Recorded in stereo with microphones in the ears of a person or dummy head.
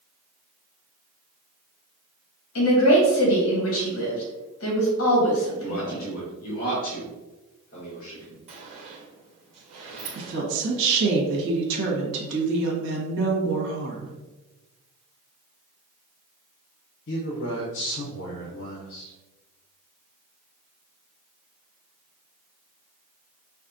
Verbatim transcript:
In the great city in which he lived, there was always something new. He felt such shame that he determined to do the young man no more harm. He had arrived somewhere at last.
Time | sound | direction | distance
2.5 | a woman speaking | 65° left (ahead or behind) | 1.3 m
5.6 | a man speaking | 45° left (ahead or behind) | 1.2 m
8.5 | a sliding door | 30° right (ahead or behind) | 1.0 m
10.2 | a woman speaking | 75° right (ahead or behind) | 1.5 m
17.1 | a man speaking | 65° left (ahead or behind) | 0.8 m